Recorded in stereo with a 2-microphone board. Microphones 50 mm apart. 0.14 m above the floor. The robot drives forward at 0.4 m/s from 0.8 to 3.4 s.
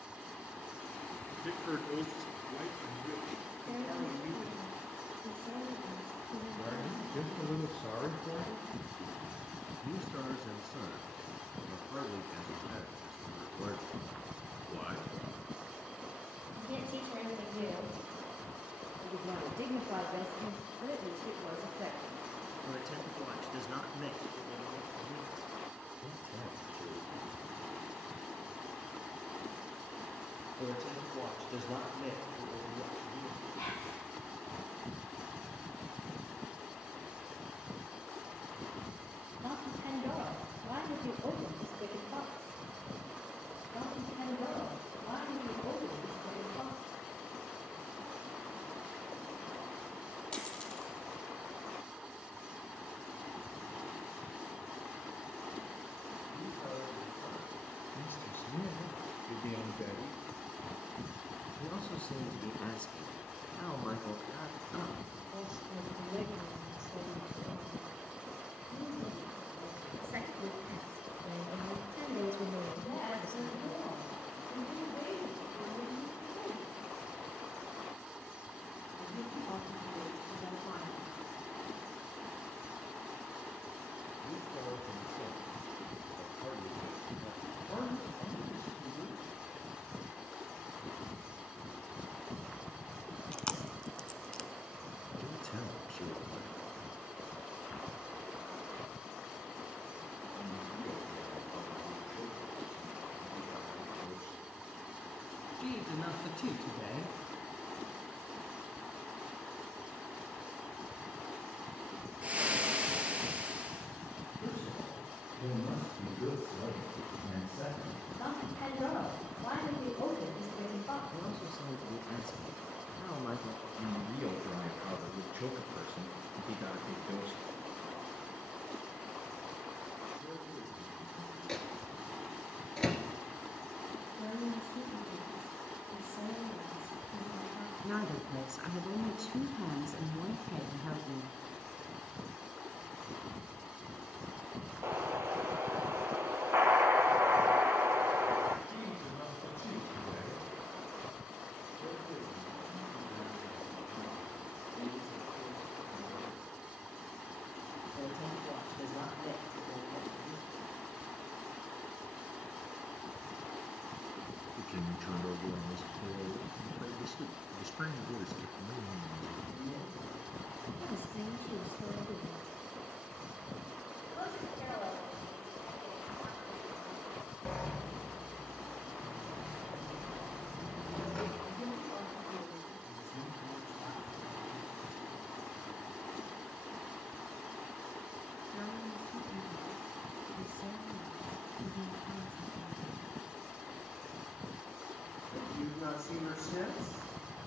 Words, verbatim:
Bickford Oath's wife and witch, Clara Newton. Brian, just a little sorry for you? New Stars and Sons are hardly as bad as the recorded ones. Why? You can't teach her anything new. It was not a dignified rescue, but at least it was effective. Your attentive watch does not make what your life needs. Don't try to fool me. Your attentive watch does not make what your life needs. Doctor Pandora, why have you opened this wicked box? Doctor Pandora, why have you opened this wicked box? Mister Smith, you're being Betty. He also seemed to be asking how Michael got up. That's what the Legend studied today. Second week passed, and only ten days remained before the second war. And you waited for what you could. I think the ultimate date is on fire. New Stars and Sons are hardly as bad. Pardon, pardon, Mister Peters. Do tell, Pureblood. Eat enough for two today. First of all, there must be good sledding. And second, Doctor Pandora, why have you opened this wicked box? He also seemed to be asking how Michael. I mean, real dry powder would choke a person if he got a big dose of it. Characterization. During the sleeping days, the center mass is unconscious. Neither, Prince. I have only two hands and one head to help me. Eat enough for two today. Characterization. It is, of course, rare. Your attentive watch does not make what your life needs. The king turned over on his pillow and fell asleep, but a strange voice kept ringing in his ear. What a strange use for a being. The closest parallel to me is detected in constellation numbers. I think the articulation of this newborn child of articulation is on fire. During the sleeping days, the center mass is inconsequential. And you've not seen her since?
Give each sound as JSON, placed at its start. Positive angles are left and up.
{"t": 1.4, "sound": "a man speaking", "side_deg": -10, "distance_m": 1.3}
{"t": 3.7, "sound": "a woman speaking", "side_deg": -45, "distance_m": 4.0}
{"t": 6.6, "sound": "a man speaking", "side_deg": 25, "distance_m": 1.5}
{"t": 9.8, "sound": "a man speaking", "side_deg": -5, "distance_m": 1.1}
{"t": 16.6, "sound": "a woman speaking", "side_deg": -30, "distance_m": 5.0}
{"t": 19.0, "sound": "a woman speaking", "side_deg": -60, "distance_m": 3.5}
{"t": 22.7, "sound": "a man speaking", "side_deg": -5, "distance_m": 1.2}
{"t": 25.9, "sound": "a man speaking", "side_deg": -35, "distance_m": 3.0}
{"t": 30.6, "sound": "a man speaking", "side_deg": -5, "distance_m": 3.5}
{"t": 33.5, "sound": "whispering", "side_deg": 75, "distance_m": 7.5}
{"t": 39.4, "sound": "a woman speaking", "side_deg": -50, "distance_m": 3.0}
{"t": 43.7, "sound": "a woman speaking", "side_deg": 65, "distance_m": 4.0}
{"t": 50.3, "sound": "a dropped coin", "side_deg": 25, "distance_m": 2.0}
{"t": 56.3, "sound": "a man speaking", "side_deg": 65, "distance_m": 8.5}
{"t": 58.0, "sound": "a man speaking", "side_deg": 45, "distance_m": 1.8}
{"t": 61.6, "sound": "a man speaking", "side_deg": 25, "distance_m": 1.2}
{"t": 65.3, "sound": "a woman speaking", "side_deg": -15, "distance_m": 2.0}
{"t": 68.7, "sound": "a woman speaking", "side_deg": 50, "distance_m": 5.5}
{"t": 70.0, "sound": "a woman speaking", "side_deg": -50, "distance_m": 2.0}
{"t": 72.7, "sound": "a woman speaking", "side_deg": 60, "distance_m": 6.0}
{"t": 79.0, "sound": "a woman speaking", "side_deg": 75, "distance_m": 6.5}
{"t": 84.2, "sound": "a man speaking", "side_deg": 65, "distance_m": 2.5}
{"t": 87.4, "sound": "a man speaking", "side_deg": 55, "distance_m": 4.0}
{"t": 93.3, "sound": "chewing", "side_deg": 20, "distance_m": 0.5}
{"t": 95.1, "sound": "a man speaking", "side_deg": 15, "distance_m": 1.6}
{"t": 100.3, "sound": "a man speaking", "side_deg": 80, "distance_m": 5.5}
{"t": 105.6, "sound": "a man speaking", "side_deg": 20, "distance_m": 1.6}
{"t": 112.2, "sound": "frying", "side_deg": -30, "distance_m": 1.5}
{"t": 114.4, "sound": "a man speaking", "side_deg": 55, "distance_m": 7.0}
{"t": 118.2, "sound": "a woman speaking", "side_deg": 80, "distance_m": 7.0}
{"t": 121.1, "sound": "a man speaking", "side_deg": 20, "distance_m": 1.2}
{"t": 123.8, "sound": "a man speaking", "side_deg": -40, "distance_m": 1.8}
{"t": 130.2, "sound": "a man speaking", "side_deg": 75, "distance_m": 7.5}
{"t": 131.5, "sound": "a microwave", "side_deg": 10, "distance_m": 1.7}
{"t": 134.2, "sound": "a woman speaking", "side_deg": 60, "distance_m": 4.5}
{"t": 137.8, "sound": "a woman speaking", "side_deg": -10, "distance_m": 1.1}
{"t": 144.8, "sound": "an explosion", "side_deg": -60, "distance_m": 0.9}
{"t": 148.7, "sound": "a man speaking", "side_deg": 55, "distance_m": 6.5}
{"t": 151.8, "sound": "a man speaking", "side_deg": 80, "distance_m": 9.5}
{"t": 158.0, "sound": "a man speaking", "side_deg": 50, "distance_m": 3.5}
{"t": 164.6, "sound": "a man speaking", "side_deg": -5, "distance_m": 1.2}
{"t": 169.5, "sound": "a man speaking", "side_deg": 80, "distance_m": 7.5}
{"t": 170.8, "sound": "a woman speaking", "side_deg": 45, "distance_m": 2.5}
{"t": 174.0, "sound": "a woman speaking", "side_deg": 75, "distance_m": 8.0}
{"t": 177.4, "sound": "a sliding door", "side_deg": 20, "distance_m": 1.5}
{"t": 181.4, "sound": "a woman speaking", "side_deg": 80, "distance_m": 7.5}
{"t": 182.8, "sound": "a man speaking", "side_deg": 60, "distance_m": 7.0}
{"t": 188.5, "sound": "a woman speaking", "side_deg": 30, "distance_m": 1.3}
{"t": 195.3, "sound": "a man speaking", "side_deg": 65, "distance_m": 6.0}